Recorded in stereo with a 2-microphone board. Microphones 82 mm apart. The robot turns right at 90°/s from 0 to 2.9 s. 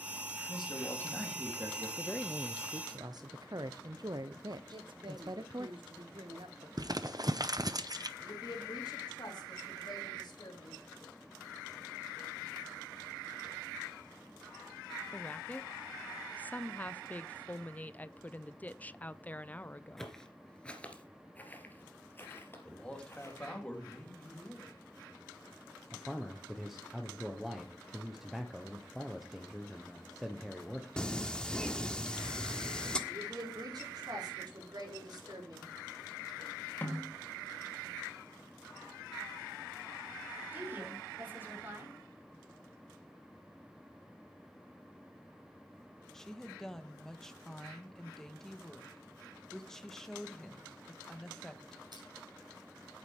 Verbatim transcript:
Mister Will, can I speak with you? The very name speaks but also the courage and joy it evokes. Inside of court. It would be a breach of trust which would greatly disturb me. The racket? Some half-baked fulminate I put in the ditch out there an hour ago. The lost half hour. A farmer, with his out-of-door life, can use tobacco with far less dangers than the sedentary work. It would be a breach of trust which would greatly disturb me. Thank you, was his reply. She had done much fine and dainty work, which she showed him with unaffected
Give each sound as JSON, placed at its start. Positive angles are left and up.
{"t": 0.5, "sound": "a man speaking", "azimuth_deg": 105, "distance_m": 2.5}
{"t": 2.0, "sound": "a man speaking", "azimuth_deg": 155, "distance_m": 0.5}
{"t": 4.7, "sound": "a woman speaking", "side_deg": -75, "distance_m": 1.2}
{"t": 6.8, "sound": "crumpling", "side_deg": -50, "distance_m": 0.7}
{"t": 8.2, "sound": "a woman speaking", "side_deg": 60, "distance_m": 3.5}
{"t": 15.1, "sound": "a woman speaking", "side_deg": 20, "distance_m": 0.5}
{"t": 20.0, "sound": "footsteps", "side_deg": 5, "distance_m": 1.8}
{"t": 22.6, "sound": "a man speaking", "side_deg": 15, "distance_m": 2.5}
{"t": 25.9, "sound": "a man speaking", "side_deg": 0, "distance_m": 1.1}
{"t": 31.0, "sound": "singing", "side_deg": 10, "distance_m": 1.4}
{"t": 33.1, "sound": "a woman speaking", "side_deg": -55, "distance_m": 4.5}
{"t": 36.8, "sound": "a snare drum", "side_deg": 25, "distance_m": 2.0}
{"t": 40.5, "sound": "a woman speaking", "side_deg": -25, "distance_m": 5.0}
{"t": 46.1, "sound": "a woman speaking", "side_deg": 5, "distance_m": 1.3}
{"t": 51.9, "sound": "crushing", "side_deg": -65, "distance_m": 4.0}